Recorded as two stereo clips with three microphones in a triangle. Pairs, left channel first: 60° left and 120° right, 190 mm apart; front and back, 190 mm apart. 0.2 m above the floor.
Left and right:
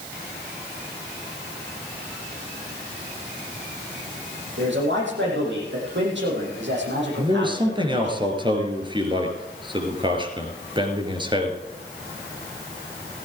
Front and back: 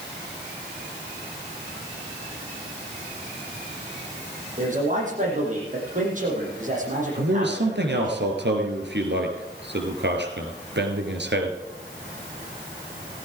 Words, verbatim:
There is a widespread belief that twin children possess magical powers. There's something else I'll tell you if you like, said Lukashka, bending his head.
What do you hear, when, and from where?
4.6 s a man speaking: 135° right, 8 m
7.2 s a man speaking: 175° left, 3 m